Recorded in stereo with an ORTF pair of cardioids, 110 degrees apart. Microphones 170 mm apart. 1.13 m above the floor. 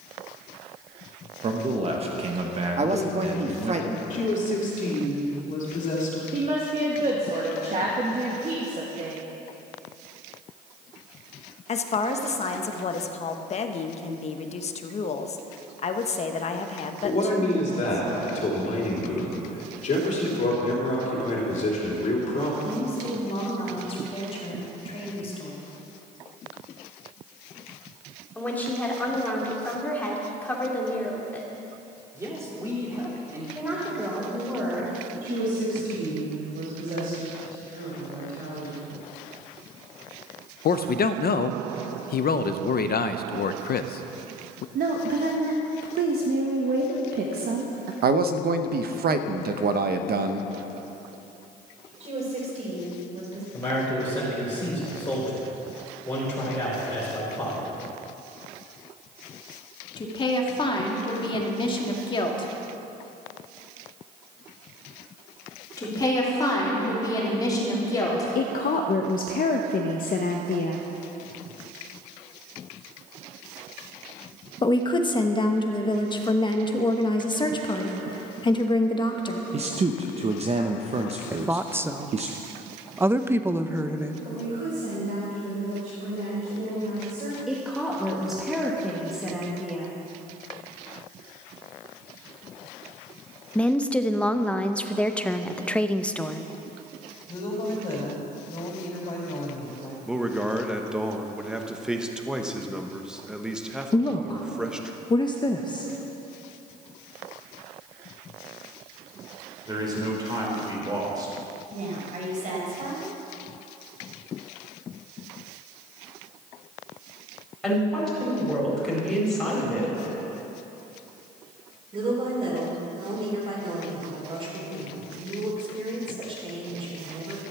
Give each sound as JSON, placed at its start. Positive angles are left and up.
{"t": 1.4, "sound": "a man speaking", "azimuth_deg": -40, "distance_m": 1.3}
{"t": 2.8, "sound": "a man speaking", "azimuth_deg": -40, "distance_m": 1.4}
{"t": 4.1, "sound": "a woman speaking", "azimuth_deg": 50, "distance_m": 3.0}
{"t": 6.3, "sound": "a woman speaking", "azimuth_deg": -40, "distance_m": 2.0}
{"t": 11.7, "sound": "a woman speaking", "azimuth_deg": 40, "distance_m": 1.1}
{"t": 17.0, "sound": "a man speaking", "azimuth_deg": 45, "distance_m": 3.5}
{"t": 22.6, "sound": "a woman speaking", "azimuth_deg": 35, "distance_m": 4.5}
{"t": 28.4, "sound": "a woman speaking", "azimuth_deg": 10, "distance_m": 2.5}
{"t": 32.1, "sound": "a man speaking", "azimuth_deg": -15, "distance_m": 3.5}
{"t": 33.5, "sound": "a woman speaking", "azimuth_deg": -5, "distance_m": 4.0}
{"t": 35.2, "sound": "a woman speaking", "azimuth_deg": -60, "distance_m": 5.0}
{"t": 40.6, "sound": "a man speaking", "azimuth_deg": 65, "distance_m": 0.6}
{"t": 44.8, "sound": "a woman speaking", "azimuth_deg": -65, "distance_m": 1.2}
{"t": 48.0, "sound": "a man speaking", "azimuth_deg": -65, "distance_m": 0.7}
{"t": 52.0, "sound": "a woman speaking", "azimuth_deg": -40, "distance_m": 5.0}
{"t": 53.5, "sound": "a man speaking", "azimuth_deg": 20, "distance_m": 4.0}
{"t": 60.0, "sound": "a woman speaking", "azimuth_deg": 30, "distance_m": 1.9}
{"t": 65.8, "sound": "a woman speaking", "azimuth_deg": 25, "distance_m": 3.5}
{"t": 68.3, "sound": "a woman speaking", "azimuth_deg": 60, "distance_m": 0.7}
{"t": 74.6, "sound": "a woman speaking", "azimuth_deg": 30, "distance_m": 1.2}
{"t": 79.5, "sound": "a man speaking", "azimuth_deg": -40, "distance_m": 0.7}
{"t": 81.3, "sound": "a woman speaking", "azimuth_deg": -15, "distance_m": 0.7}
{"t": 84.2, "sound": "a woman speaking", "azimuth_deg": -50, "distance_m": 5.0}
{"t": 87.5, "sound": "a woman speaking", "azimuth_deg": 0, "distance_m": 1.6}
{"t": 93.5, "sound": "a woman speaking", "azimuth_deg": 10, "distance_m": 0.7}
{"t": 97.3, "sound": "a woman speaking", "azimuth_deg": 35, "distance_m": 4.5}
{"t": 100.0, "sound": "a man speaking", "azimuth_deg": -5, "distance_m": 1.2}
{"t": 103.9, "sound": "a woman speaking", "azimuth_deg": 30, "distance_m": 0.7}
{"t": 109.7, "sound": "a man speaking", "azimuth_deg": -25, "distance_m": 3.5}
{"t": 111.7, "sound": "a woman speaking", "azimuth_deg": -50, "distance_m": 4.5}
{"t": 117.6, "sound": "a woman speaking", "azimuth_deg": 5, "distance_m": 4.5}
{"t": 121.9, "sound": "a woman speaking", "azimuth_deg": -30, "distance_m": 4.5}